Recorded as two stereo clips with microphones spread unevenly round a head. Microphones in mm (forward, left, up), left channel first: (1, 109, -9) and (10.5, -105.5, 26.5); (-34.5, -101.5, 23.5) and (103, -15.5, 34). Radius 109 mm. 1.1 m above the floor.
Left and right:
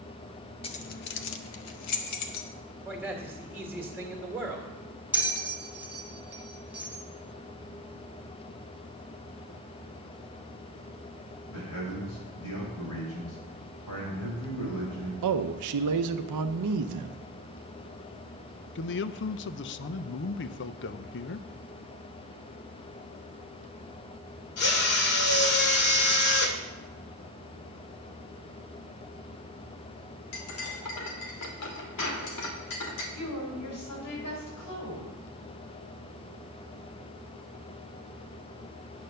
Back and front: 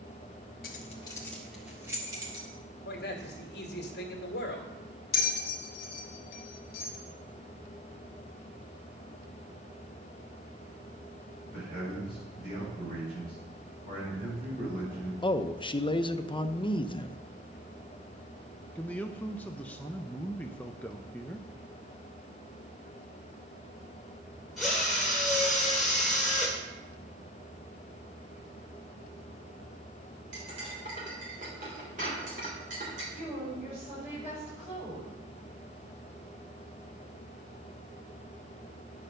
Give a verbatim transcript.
Why, that is the easiest thing in the world. The heavens, the upper regions, are in every religion. Oh, she lays it upon me then. Can the influence of the sun and moon be felt down here? You're in your Sunday best clothes.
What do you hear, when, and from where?
0.6 s keys jangling: 160° left, 0.7 m; by 2.5 s 105° left, 1.5 m
2.9 s a man speaking: 170° right, 2.0 m
5.1 s a bell: 160° right, 1.5 m
11.5 s a man speaking: 85° left, 6.5 m
15.2 s a man speaking: 85° right, 0.6 m
18.8 s a man speaking: 130° left, 0.5 m
24.6 s a drill: 120° left, 1.8 m
30.3 s cutlery clinking: 90° left, 2.5 m
33.1 s a woman speaking: 95° left, 6 m